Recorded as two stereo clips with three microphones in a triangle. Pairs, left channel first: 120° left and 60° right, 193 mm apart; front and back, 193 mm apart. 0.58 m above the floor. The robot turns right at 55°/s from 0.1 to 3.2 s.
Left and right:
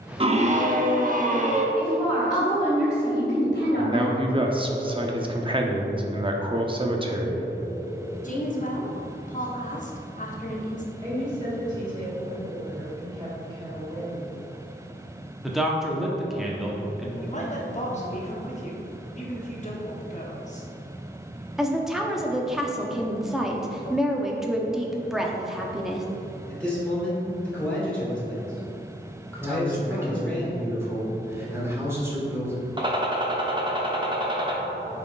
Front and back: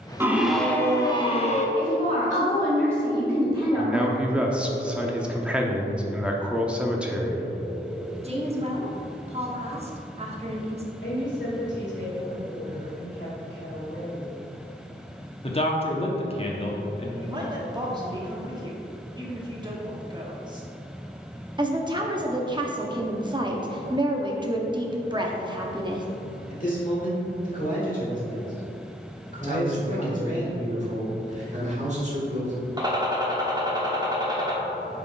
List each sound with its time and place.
0.2 s a scream: 110° right, 0.9 m; by 1.7 s 30° right, 0.9 m
1.8 s a woman speaking: 25° left, 2 m; by 4.1 s 100° left, 2 m
3.8 s a man speaking: 100° right, 0.7 m
8.2 s a woman speaking: 140° left, 1.0 m
11.0 s a woman speaking: straight ahead, 2 m
15.4 s a man speaking: 25° left, 0.9 m
17.2 s a woman speaking: 130° left, 1.1 m
21.6 s a woman speaking: 145° right, 0.7 m
26.5 s a man speaking: 35° left, 2.0 m
29.4 s a man speaking: 135° right, 1.6 m
32.8 s a gunshot: 120° right, 0.9 m